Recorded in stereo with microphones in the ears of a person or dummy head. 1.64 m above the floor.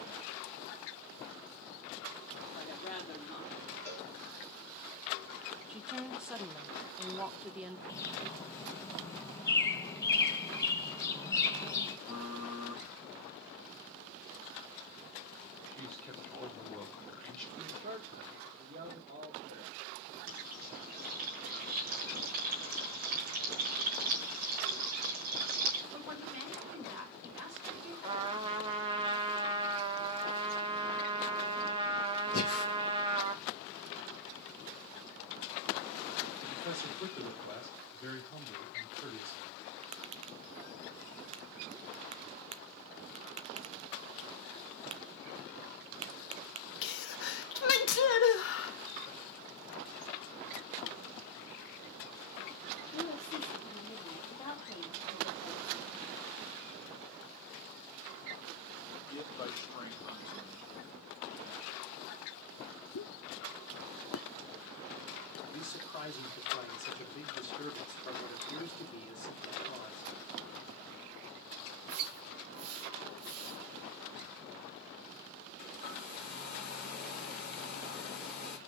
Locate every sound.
2.5 s a woman speaking: 50° left (ahead or behind), 3.5 m
3.9 s a cowbell: 20° left (ahead or behind), 4 m
5.7 s a woman speaking: 5° right (ahead or behind), 0.9 m
7.9 s a bird: 15° left (ahead or behind), 1.1 m
12.1 s typing on a keyboard: centre (ahead or behind), 5.5 m
15.7 s a man speaking: 10° left (ahead or behind), 5.5 m
17.6 s a man speaking: 35° right (ahead or behind), 2.5 m
20.3 s frying: 45° right (ahead or behind), 3.5 m
25.9 s a woman speaking: 10° right (ahead or behind), 6 m
28.0 s a trumpet: 25° right (ahead or behind), 1.7 m
32.3 s breathing: 55° left (ahead or behind), 1.8 m
36.4 s a man speaking: 25° left (ahead or behind), 4.5 m
39.8 s tapping: 30° right (ahead or behind), 0.7 m
46.8 s a sneeze: 70° left (ahead or behind), 0.9 m
52.9 s a woman speaking: 30° left (ahead or behind), 3.5 m
59.1 s a man speaking: 25° left (ahead or behind), 3 m
62.9 s a pop: 80° left, 0.9 m
65.5 s a man speaking: 40° left (ahead or behind), 3 m
71.9 s a splash: 85° right, 0.9 m
75.6 s a hair dryer: 55° left (ahead or behind), 3 m